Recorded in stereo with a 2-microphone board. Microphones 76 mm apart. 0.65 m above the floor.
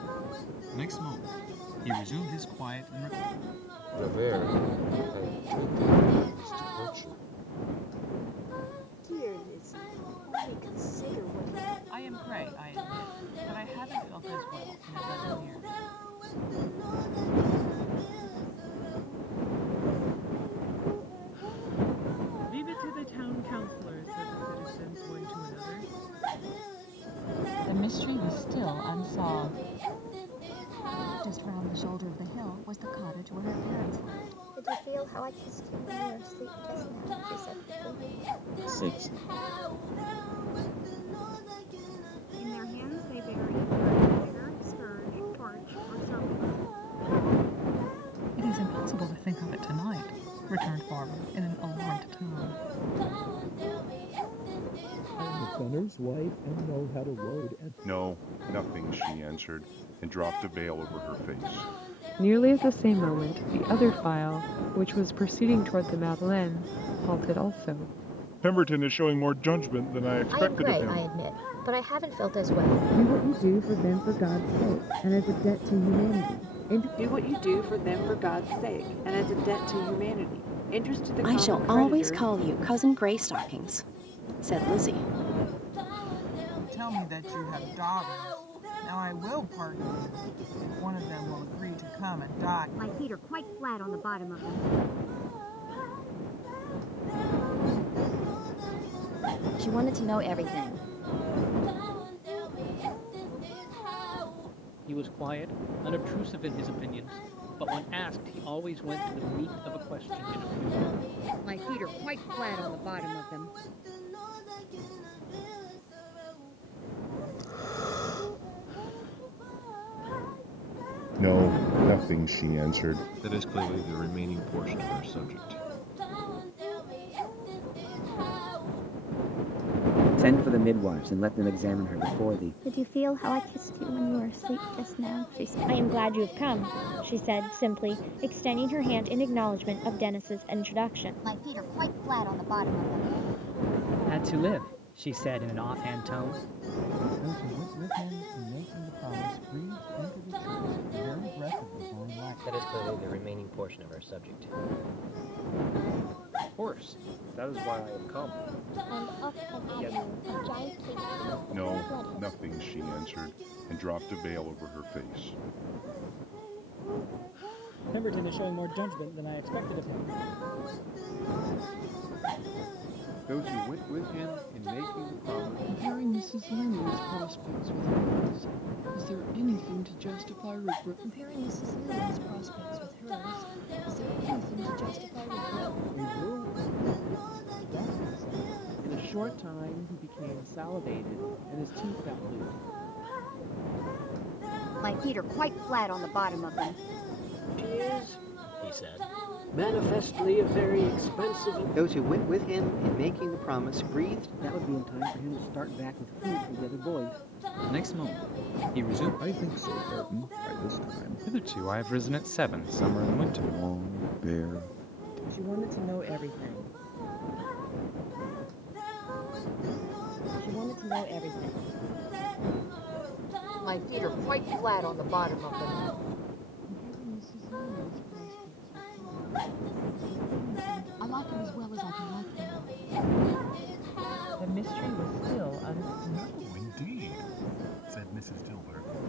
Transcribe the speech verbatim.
Next moment, he resumed his quiet and reclining. The mayor had taken his departure. Dear Lizzie, only consider what he... I am gray, I admit, but I haven't felt as well in eleven years. Leave it to the town councilor, said the citizens one to another. The mystery was still unsolved. Just round the shoulder of the hill was the cottage where her parents lived. Did you feel how I kissed you when you were asleep just now? She said quickly. Six. In their hands they bear either a dagger, scourge, torch, or something. It is impossible to think of it tonight, returned Barbara in an alarmed tone. I'm the gunner's wife and know how to load and... No, nothing, she answered, and dropped a veil over her face. Nearly at the same moment, the other file, which was proceeding toward the Madeleine, halted also. Pemberton is showing more judgment than I expected I am gray, of him. I admit, but I haven't felt as well. Do what you do for them for God's sake, and as a debt to humanity. Inter- do what you do for them for God's sake, and as a debt to humanity. Interest to the I shall creditor. Always call you Cousin Greystockings, said Lizzie. You tell me that you have daughters. Now I will pardon you, if one of them will agree to come and die. My feet are quite flat on the bottom of them. She wanted to know everything. He was quiet, unobtrusive in his opinions, but when asked, he always went to the meat of a question in a few words. My feet are quite flat on the bottom of them. No, nothing, she answered. That is clearly the remaining portion of our subject. Send for the midwives and let them examine her before the... Did you feel how I kissed you when you were asleep just now? She said. I am glad you have come, she said simply, extending her hand in acknowledgement of Dennis's introduction. My feet are quite flat on the bottom of them. Had to live, she said in an offhand tone. Those who went with him in making the promise breathed into the church the very breath of divine life. That is clearly the remaining portion of our subject. Of course. That is why I have come. And up an avenue of giant case trees. No, nothing, she answered, and dropped a veil over her face. Pemberton is showing more judgment than I expected of him. Those who went with him in making the promise. Comparing Missus Linley's prospects with hers, is there anything to justify regret? Comparing Missus Linley's prospects with hers, is there anything to justify regret? A world in a short time, he became salivated, and his tooth got loose. My feet are quite flat on the bottom of them. It is, he said, manifestly a very expensive... Those who went with him in making the promise breathed. That would be in time for him to start back with food for the other boys. Next moment, he resumed. I think so, Barton, by this time. Hitherto I have risen at seven, summer and winter. Long, bare. She wanted to know everything. She wanted to know everything. My feet are quite flat on the bottom of them. I like him as well as I can like anyone. The mystery was still unsolved. No, indeed, said Missus Dilber.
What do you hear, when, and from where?
0.7 s a man speaking: centre (ahead or behind); by 3.2 s 20° left (ahead or behind)
4.0 s a man speaking: 65° right (ahead or behind)
9.0 s a woman speaking: 45° left (ahead or behind)
11.9 s a woman speaking: 20° right (ahead or behind)
22.5 s a woman speaking: 20° left (ahead or behind)
27.7 s a woman speaking: 75° left (ahead or behind)
31.2 s a woman speaking: 65° right (ahead or behind)
34.6 s a woman speaking: 40° left (ahead or behind)
38.7 s a man speaking: 35° right (ahead or behind)
42.4 s a woman speaking: 30° left (ahead or behind)
48.4 s a woman speaking: 15° right (ahead or behind)
55.2 s a woman speaking: 40° left (ahead or behind)
57.8 s a man speaking: 30° right (ahead or behind)
62.2 s a woman speaking: 20° left (ahead or behind)
68.4 s a man speaking: 20° left (ahead or behind)
70.3 s a woman speaking: 55° right (ahead or behind)
73.0 s a woman speaking: 40° left (ahead or behind)
77.0 s a woman speaking: 20° left (ahead or behind)
81.2 s a woman speaking: 10° right (ahead or behind)
86.5 s a woman speaking: 45° right (ahead or behind)
92.8 s a woman speaking: 20° left (ahead or behind)
99.6 s a woman speaking: 10° right (ahead or behind)
104.9 s a man speaking: 10° left (ahead or behind)
111.4 s a woman speaking: 10° right (ahead or behind)
117.3 s breathing: 50° left (ahead or behind)
121.2 s a man speaking: 55° right (ahead or behind)
123.2 s a man speaking: 5° left (ahead or behind)
130.2 s a man speaking: 25° right (ahead or behind)
132.7 s a woman speaking: 25° left (ahead or behind)
135.7 s a woman speaking: 25° right (ahead or behind)
141.2 s a woman speaking: 60° right (ahead or behind)
144.1 s a man speaking: 15° right (ahead or behind)
147.2 s a man speaking: 60° right (ahead or behind)
152.4 s a man speaking: 20° right (ahead or behind)
156.6 s a man speaking: 10° right (ahead or behind)
158.9 s a woman speaking: 85° left
161.5 s a man speaking: 10° right (ahead or behind)
167.9 s a man speaking: 75° left (ahead or behind)
173.3 s a man speaking: 20° right (ahead or behind)
175.7 s a woman speaking: 15° right (ahead or behind)
181.0 s a woman speaking: centre (ahead or behind)
185.9 s a man speaking: 55° left (ahead or behind)
188.8 s a woman speaking: 25° right (ahead or behind)
194.8 s a woman speaking: 35° left (ahead or behind)
197.6 s a man speaking: 20° left (ahead or behind)
201.8 s a man speaking: 15° right (ahead or behind)
204.4 s a man speaking: 25° left (ahead or behind)
207.7 s a man speaking: 5° right (ahead or behind)
209.2 s a man speaking: 40° left (ahead or behind)
211.3 s a man speaking: 15° left (ahead or behind)
213.4 s a man speaking: 10° left (ahead or behind)
215.3 s a woman speaking: 30° right (ahead or behind)
220.4 s a woman speaking: 25° left (ahead or behind)
223.6 s a woman speaking: 55° left (ahead or behind)
226.7 s a woman speaking: centre (ahead or behind)
231.0 s a woman speaking: 75° left (ahead or behind)
234.4 s a woman speaking: 10° left (ahead or behind)
236.0 s a man speaking: 35° right (ahead or behind)